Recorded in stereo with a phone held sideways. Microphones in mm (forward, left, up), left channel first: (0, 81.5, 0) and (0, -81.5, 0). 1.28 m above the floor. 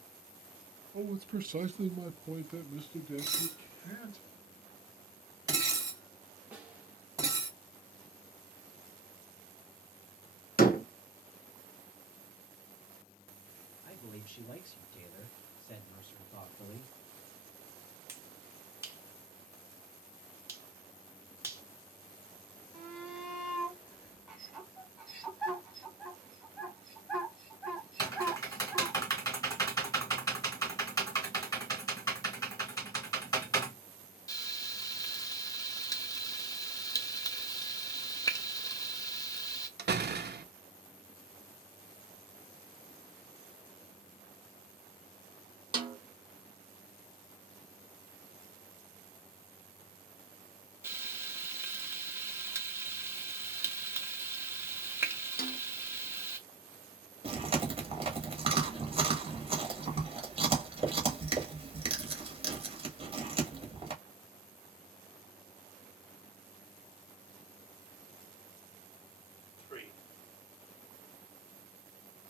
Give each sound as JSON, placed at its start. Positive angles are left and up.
{"t": 0.9, "sound": "a man speaking", "side_deg": -85, "distance_m": 0.6}
{"t": 3.2, "sound": "dishes clattering", "side_deg": -20, "distance_m": 0.9}
{"t": 6.5, "sound": "a snare drum", "side_deg": -10, "distance_m": 1.0}
{"t": 10.6, "sound": "a door slam", "side_deg": 65, "distance_m": 0.8}
{"t": 13.8, "sound": "a man speaking", "side_deg": 55, "distance_m": 1.1}
{"t": 18.1, "sound": "a finger snap", "side_deg": -15, "distance_m": 0.9}
{"t": 22.7, "sound": "a shout", "side_deg": 5, "distance_m": 1.4}
{"t": 28.0, "sound": "typing on a keyboard", "side_deg": 20, "distance_m": 1.9}
{"t": 34.3, "sound": "frying", "side_deg": 20, "distance_m": 0.6}
{"t": 39.8, "sound": "a door slam", "side_deg": -85, "distance_m": 0.6}
{"t": 45.7, "sound": "a snare drum", "side_deg": -30, "distance_m": 1.3}
{"t": 50.8, "sound": "frying", "side_deg": -15, "distance_m": 0.7}
{"t": 55.4, "sound": "a snare drum", "side_deg": 65, "distance_m": 0.7}
{"t": 57.2, "sound": "chewing", "side_deg": -35, "distance_m": 1.1}
{"t": 69.6, "sound": "a man speaking", "side_deg": 35, "distance_m": 1.4}